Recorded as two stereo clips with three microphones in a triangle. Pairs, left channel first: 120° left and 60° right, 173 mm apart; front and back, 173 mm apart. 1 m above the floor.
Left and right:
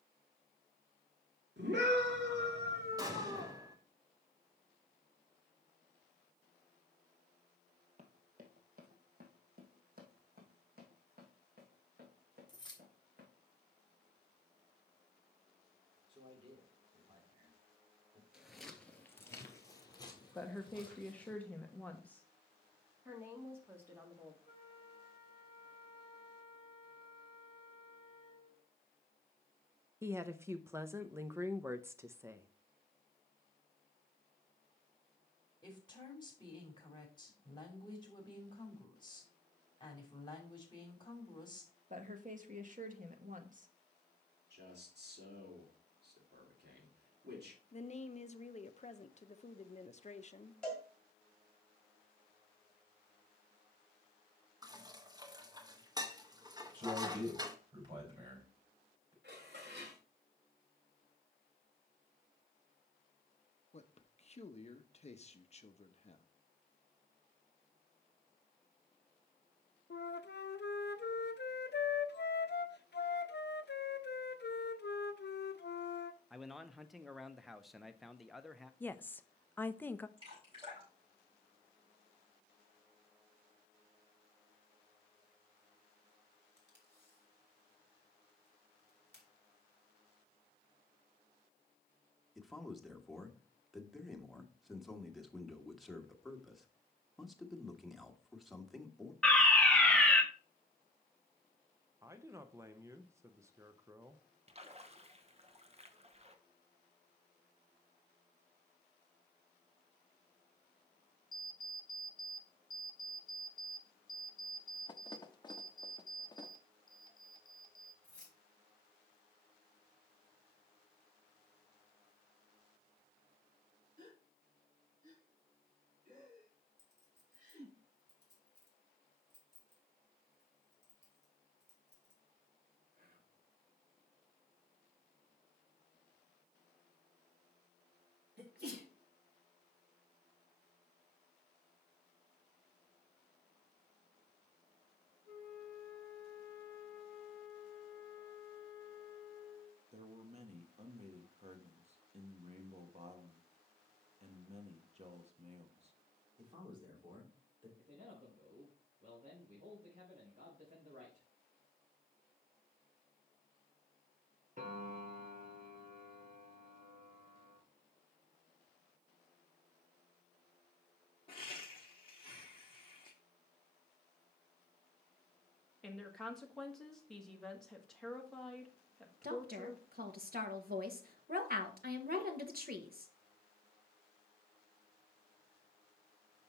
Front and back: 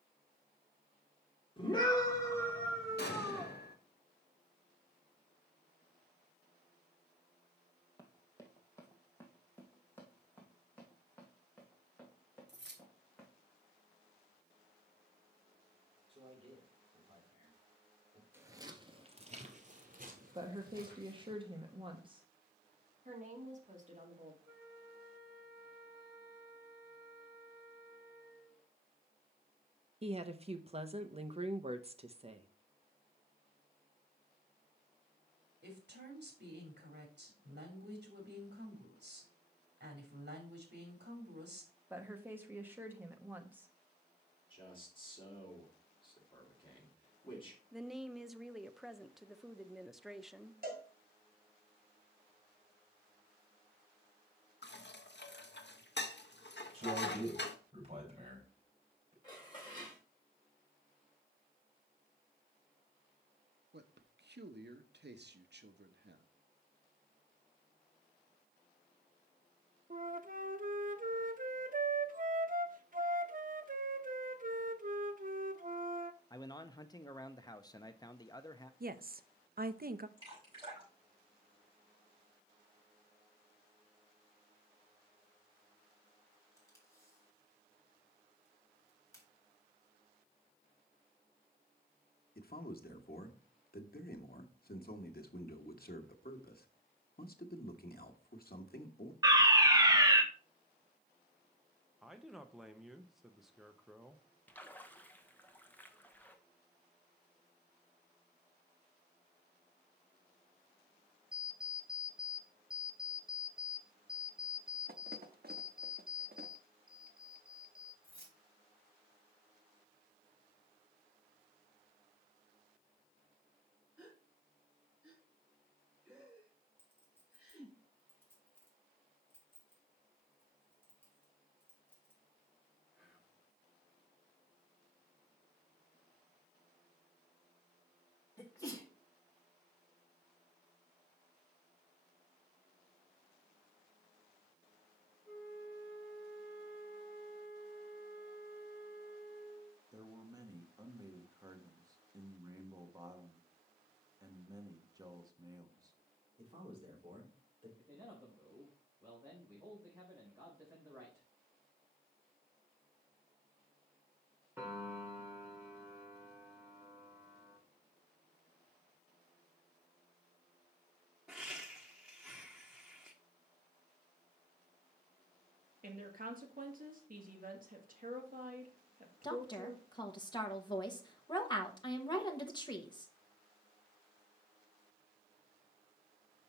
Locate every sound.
1.6 s a scream: 60° right, 2 m; by 3.5 s 100° right, 2.0 m
3.0 s an explosion: 10° left, 1.3 m
8.0 s running footsteps: 65° right, 1.4 m; by 13.3 s 85° right, 4 m
12.5 s keys jangling: 175° right, 1.2 m
16.1 s a man speaking: 120° right, 2.5 m
18.3 s footsteps: 135° right, 1.0 m; by 21.4 s straight behind, 2.5 m
20.4 s a woman speaking: 170° right, 0.8 m
23.1 s a woman speaking: 135° right, 1.8 m
24.4 s a flute: straight behind, 2 m
30.0 s a woman speaking: 135° right, 0.6 m
35.6 s a woman speaking: 175° right, 2.5 m
41.9 s a woman speaking: 105° right, 1.0 m
44.5 s a man speaking: 60° right, 2.5 m
47.7 s a woman speaking: 90° left, 0.5 m
50.6 s a cowbell: 155° right, 2.5 m
54.6 s dishes clattering: 5° left, 0.8 m
56.7 s a man speaking: 125° right, 5 m
59.2 s dishes clattering: 65° right, 3.5 m
63.7 s a man speaking: 170° left, 0.7 m
69.9 s a flute: 135° left, 0.6 m
76.3 s a man speaking: 30° left, 0.5 m
78.8 s a woman speaking: 160° right, 0.5 m
80.2 s dripping: 120° right, 5 m
86.6 s tape being pulled: 70° right, 2 m
92.3 s a man speaking: 30° left, 1.1 m
99.2 s a fire alarm: 170° right, 1.1 m
102.0 s a man speaking: 95° right, 0.6 m
104.5 s a splash: 75° right, 0.8 m
111.3 s an alarm clock: 175° right, 0.7 m
118.0 s keys jangling: 105° right, 4.5 m
124.0 s a gasp: 100° right, 4 m
126.8 s a clink: 80° right, 3 m
132.9 s whispering: 95° right, 1.8 m
138.4 s a sneeze: 70° right, 2.5 m
145.2 s a flute: 90° right, 2.5 m
149.9 s a man speaking: 115° right, 1.0 m
156.4 s a man speaking: 125° right, 3.5 m
157.8 s a man speaking: 105° right, 3.5 m
164.6 s a piano: 105° right, 2.5 m
171.3 s laughter: 90° left, 0.8 m
175.8 s a woman speaking: 155° right, 1.5 m
179.2 s a woman speaking: 60° right, 1.2 m